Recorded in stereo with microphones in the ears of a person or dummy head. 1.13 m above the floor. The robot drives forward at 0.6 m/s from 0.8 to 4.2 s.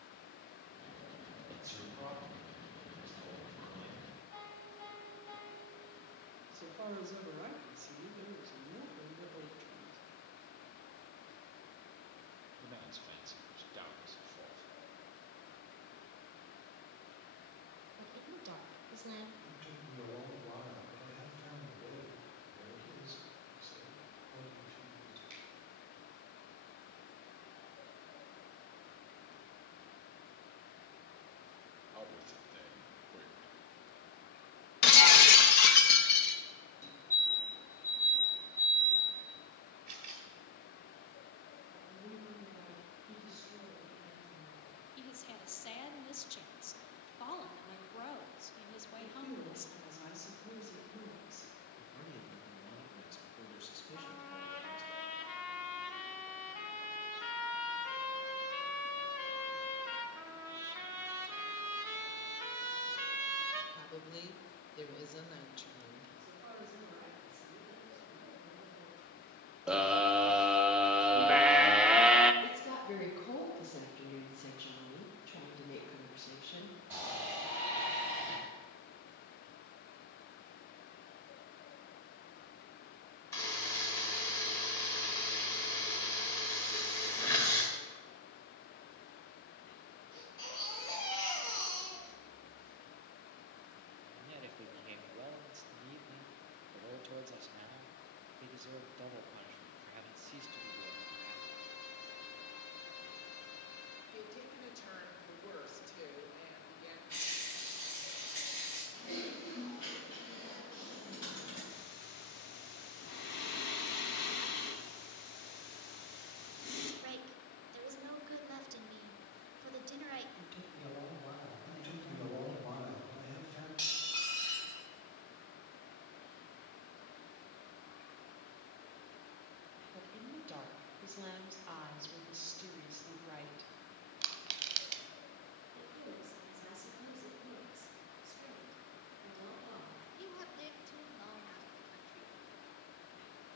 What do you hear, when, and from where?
1.5 s a man speaking: 15° right (ahead or behind), 1.9 m; by 4.0 s 10° right (ahead or behind), 3.5 m
4.3 s a piano: 25° left (ahead or behind), 5 m
6.5 s a woman speaking: 40° right (ahead or behind), 1.1 m
12.6 s a man speaking: 20° right (ahead or behind), 0.8 m
18.0 s a woman speaking: 85° right, 0.7 m
19.4 s a man speaking: 10° left (ahead or behind), 3 m
25.3 s a finger snap: 45° right (ahead or behind), 2.5 m
31.9 s a man speaking: 5° right (ahead or behind), 1.0 m
34.8 s breaking glass: 55° left (ahead or behind), 0.7 m
36.8 s a fire alarm: 15° left (ahead or behind), 1.7 m
39.9 s a camera shutter: 35° right (ahead or behind), 1.3 m
41.7 s a woman speaking: 5° right (ahead or behind), 2 m
45.0 s a woman speaking: 30° left (ahead or behind), 0.6 m
49.0 s a woman speaking: 60° left (ahead or behind), 3 m
51.8 s a man speaking: 30° left (ahead or behind), 1.6 m
53.9 s a trumpet: 40° left (ahead or behind), 1.2 m
60.1 s a trumpet: 15° right (ahead or behind), 0.8 m
63.7 s a woman speaking: 25° left (ahead or behind), 0.9 m
66.2 s a woman speaking: 25° right (ahead or behind), 3.5 m
69.7 s a scream: 5° right (ahead or behind), 0.5 m
72.4 s a woman speaking: 55° left (ahead or behind), 1.4 m
76.9 s a shout: 10° right (ahead or behind), 5.5 m
83.3 s a buzzer: 15° left (ahead or behind), 1.6 m
90.1 s a baby crying: 25° left (ahead or behind), 2.5 m
94.1 s a man speaking: 40° right (ahead or behind), 0.5 m
100.3 s a violin: 65° left (ahead or behind), 2.0 m
104.1 s a woman speaking: 75° left (ahead or behind), 1.8 m
107.1 s a rattle: 10° left (ahead or behind), 4.5 m
108.9 s typing on a keyboard: 20° left (ahead or behind), 4.5 m
111.7 s breathing: 60° left (ahead or behind), 1.0 m
117.0 s a woman speaking: 75° right (ahead or behind), 0.7 m
120.3 s a man speaking: 55° left (ahead or behind), 2 m
121.7 s a man speaking: 40° left (ahead or behind), 4.5 m
123.8 s dishes clattering: 20° left (ahead or behind), 2.5 m
129.9 s a woman speaking: 10° right (ahead or behind), 1.1 m
134.2 s crushing: 70° right (ahead or behind), 0.7 m
135.7 s a woman speaking: 60° right (ahead or behind), 3.5 m
140.2 s a woman speaking: 60° left (ahead or behind), 1.2 m